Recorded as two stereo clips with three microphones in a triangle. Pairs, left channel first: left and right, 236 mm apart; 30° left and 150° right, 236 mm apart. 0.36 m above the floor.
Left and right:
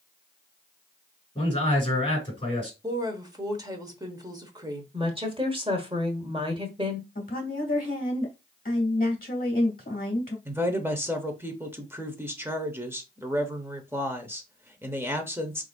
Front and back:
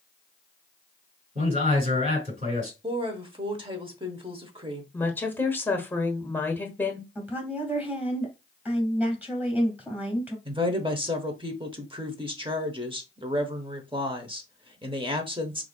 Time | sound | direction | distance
1.4 | a man speaking | 155° left | 3.5 m
2.8 | a woman speaking | 135° right | 1.0 m
4.9 | a woman speaking | 45° right | 1.2 m
7.2 | a woman speaking | 130° left | 2.5 m
10.4 | a woman speaking | 155° right | 0.8 m